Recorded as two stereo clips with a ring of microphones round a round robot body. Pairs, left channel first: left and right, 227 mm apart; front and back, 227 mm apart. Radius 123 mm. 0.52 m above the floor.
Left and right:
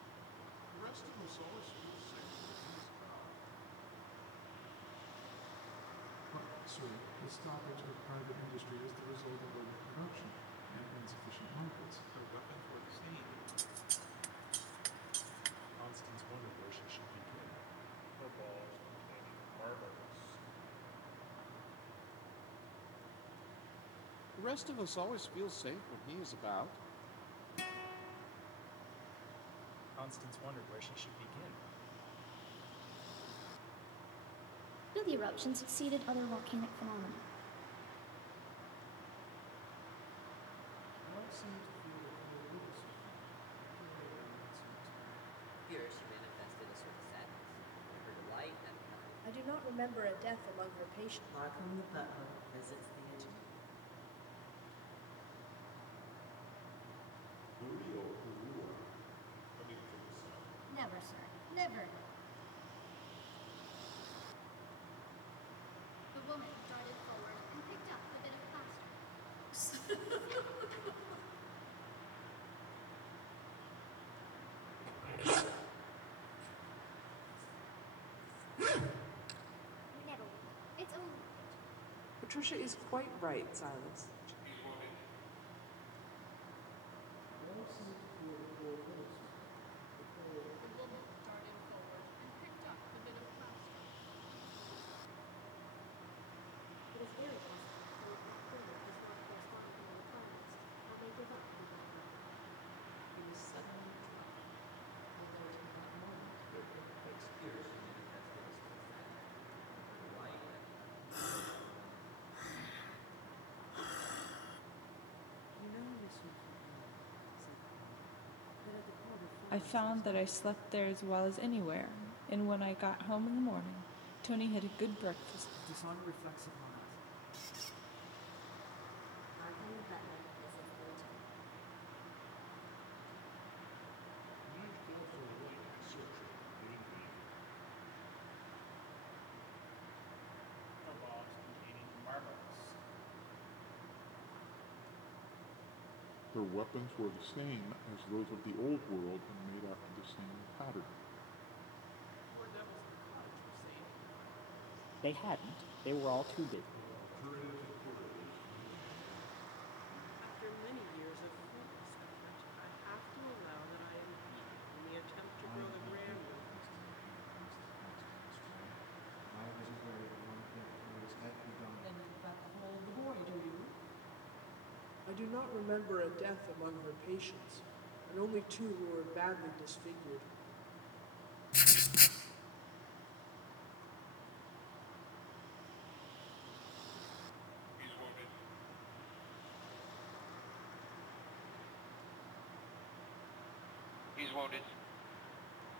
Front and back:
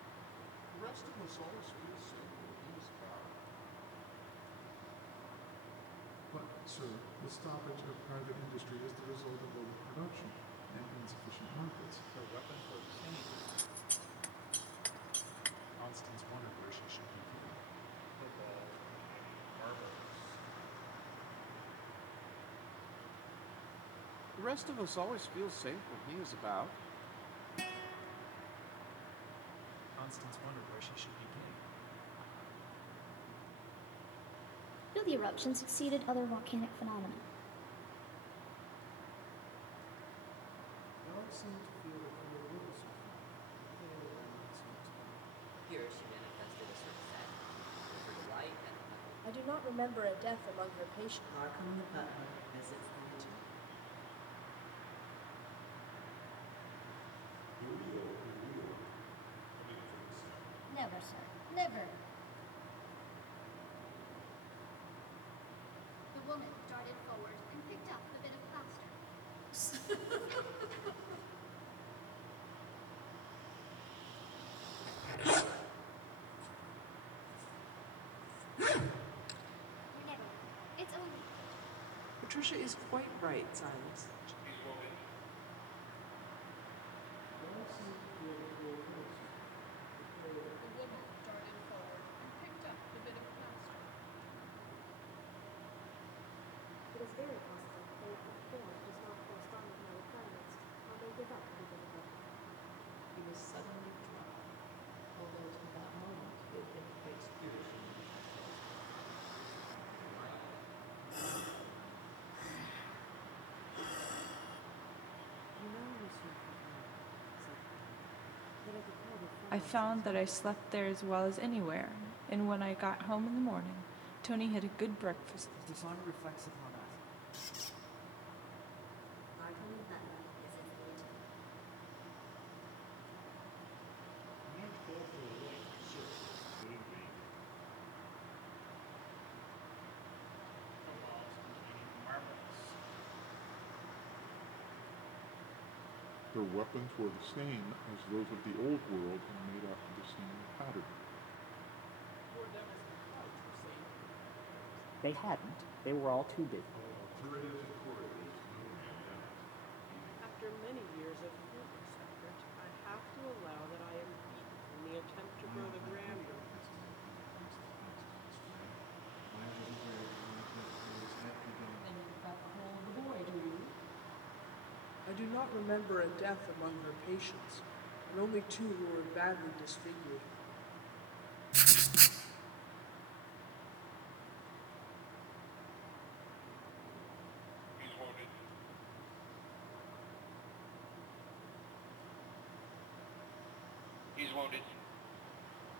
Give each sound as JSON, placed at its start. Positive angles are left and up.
{"t": 0.7, "sound": "a man speaking", "azimuth_deg": 85, "distance_m": 3.0}
{"t": 6.3, "sound": "a man speaking", "azimuth_deg": 45, "distance_m": 3.5}
{"t": 12.1, "sound": "a man speaking", "azimuth_deg": 85, "distance_m": 2.5}
{"t": 13.5, "sound": "scissors", "azimuth_deg": -80, "distance_m": 0.6}
{"t": 15.8, "sound": "a man speaking", "azimuth_deg": -20, "distance_m": 2.5}
{"t": 18.2, "sound": "a man speaking", "azimuth_deg": 145, "distance_m": 2.5}
{"t": 24.4, "sound": "a man speaking", "azimuth_deg": 110, "distance_m": 0.7}
{"t": 27.6, "sound": "a guitar", "azimuth_deg": 90, "distance_m": 2.5}
{"t": 30.0, "sound": "a man speaking", "azimuth_deg": 175, "distance_m": 2.0}
{"t": 35.0, "sound": "a woman speaking", "azimuth_deg": -40, "distance_m": 1.2}
{"t": 40.9, "sound": "a man speaking", "azimuth_deg": 40, "distance_m": 3.5}
{"t": 45.7, "sound": "a man speaking", "azimuth_deg": 125, "distance_m": 2.5}
{"t": 49.2, "sound": "a woman speaking", "azimuth_deg": -120, "distance_m": 1.3}
{"t": 51.3, "sound": "a woman speaking", "azimuth_deg": 120, "distance_m": 6.0}
{"t": 57.6, "sound": "a man speaking", "azimuth_deg": 140, "distance_m": 9.5}
{"t": 60.7, "sound": "a woman speaking", "azimuth_deg": -50, "distance_m": 2.0}
{"t": 66.1, "sound": "a woman speaking", "azimuth_deg": 45, "distance_m": 2.5}
{"t": 69.5, "sound": "a giggle", "azimuth_deg": 125, "distance_m": 2.5}
{"t": 74.9, "sound": "a zipper", "azimuth_deg": -35, "distance_m": 1.7}
{"t": 79.9, "sound": "a woman speaking", "azimuth_deg": 15, "distance_m": 1.8}
{"t": 82.2, "sound": "a woman speaking", "azimuth_deg": 165, "distance_m": 1.9}
{"t": 84.4, "sound": "a man speaking", "azimuth_deg": 80, "distance_m": 7.5}
{"t": 87.3, "sound": "a man speaking", "azimuth_deg": 120, "distance_m": 8.0}
{"t": 90.6, "sound": "a woman speaking", "azimuth_deg": -40, "distance_m": 2.5}
{"t": 96.9, "sound": "a woman speaking", "azimuth_deg": 80, "distance_m": 1.7}
{"t": 103.2, "sound": "a woman speaking", "azimuth_deg": 85, "distance_m": 8.5}
{"t": 107.4, "sound": "a man speaking", "azimuth_deg": 155, "distance_m": 5.5}
{"t": 111.1, "sound": "a gasp", "azimuth_deg": 55, "distance_m": 0.8}
{"t": 115.5, "sound": "a woman speaking", "azimuth_deg": 100, "distance_m": 0.9}
{"t": 119.5, "sound": "a woman speaking", "azimuth_deg": 95, "distance_m": 0.8}
{"t": 125.6, "sound": "a man speaking", "azimuth_deg": 90, "distance_m": 3.0}
{"t": 127.3, "sound": "a squeak", "azimuth_deg": 0, "distance_m": 1.4}
{"t": 129.3, "sound": "a woman speaking", "azimuth_deg": 130, "distance_m": 6.0}
{"t": 134.5, "sound": "a man speaking", "azimuth_deg": 90, "distance_m": 10.0}
{"t": 140.8, "sound": "a man speaking", "azimuth_deg": 145, "distance_m": 4.0}
{"t": 146.3, "sound": "a man speaking", "azimuth_deg": 135, "distance_m": 0.8}
{"t": 152.3, "sound": "a woman speaking", "azimuth_deg": 65, "distance_m": 3.0}
{"t": 155.0, "sound": "a man speaking", "azimuth_deg": 60, "distance_m": 0.7}
{"t": 156.7, "sound": "a man speaking", "azimuth_deg": 40, "distance_m": 4.5}
{"t": 160.2, "sound": "a woman speaking", "azimuth_deg": 85, "distance_m": 1.1}
{"t": 165.4, "sound": "a man speaking", "azimuth_deg": 125, "distance_m": 5.0}
{"t": 171.8, "sound": "a woman speaking", "azimuth_deg": 95, "distance_m": 6.0}
{"t": 175.1, "sound": "a woman speaking", "azimuth_deg": -35, "distance_m": 1.5}
{"t": 181.5, "sound": "writing", "azimuth_deg": 140, "distance_m": 0.8}
{"t": 187.8, "sound": "a man speaking", "azimuth_deg": 85, "distance_m": 3.0}
{"t": 194.2, "sound": "a man speaking", "azimuth_deg": 170, "distance_m": 1.2}